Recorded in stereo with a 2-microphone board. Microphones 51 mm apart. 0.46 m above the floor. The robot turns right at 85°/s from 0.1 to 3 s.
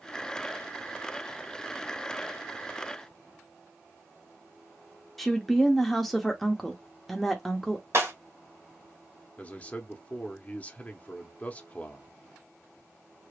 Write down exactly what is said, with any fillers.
She would be in the house of her uncle, and that uncle... As I said before, he is heading for a dust cloud.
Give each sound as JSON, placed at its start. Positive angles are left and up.
{"t": 5.2, "sound": "a woman speaking", "side_deg": 5, "distance_m": 0.7}
{"t": 7.9, "sound": "breaking glass", "side_deg": -50, "distance_m": 1.8}
{"t": 9.4, "sound": "a man speaking", "side_deg": 30, "distance_m": 0.8}